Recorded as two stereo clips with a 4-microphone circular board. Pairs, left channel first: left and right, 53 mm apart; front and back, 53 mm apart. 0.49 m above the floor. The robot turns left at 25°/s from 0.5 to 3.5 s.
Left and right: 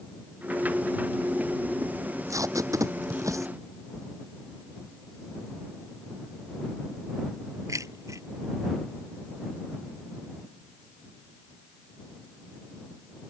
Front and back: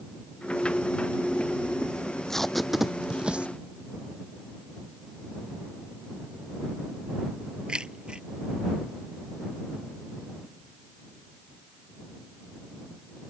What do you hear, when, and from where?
2.0 s tape being pulled: 75° right; by 3.5 s 110° right
7.7 s keys jangling: 105° right